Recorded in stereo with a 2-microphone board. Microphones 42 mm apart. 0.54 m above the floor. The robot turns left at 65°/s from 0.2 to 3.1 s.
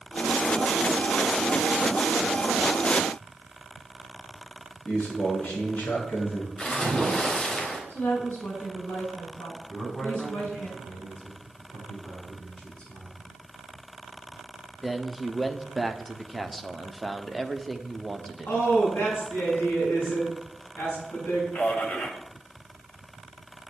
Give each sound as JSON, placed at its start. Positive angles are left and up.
{"t": 4.8, "sound": "a man speaking", "side_deg": 50, "distance_m": 7.0}
{"t": 6.6, "sound": "a splash", "side_deg": 25, "distance_m": 3.0}
{"t": 7.9, "sound": "a woman speaking", "side_deg": 65, "distance_m": 6.0}
{"t": 9.7, "sound": "a man speaking", "side_deg": 25, "distance_m": 5.0}
{"t": 14.8, "sound": "a man speaking", "side_deg": 0, "distance_m": 1.0}
{"t": 18.5, "sound": "a woman speaking", "side_deg": 70, "distance_m": 5.0}
{"t": 21.6, "sound": "a man speaking", "side_deg": 35, "distance_m": 2.5}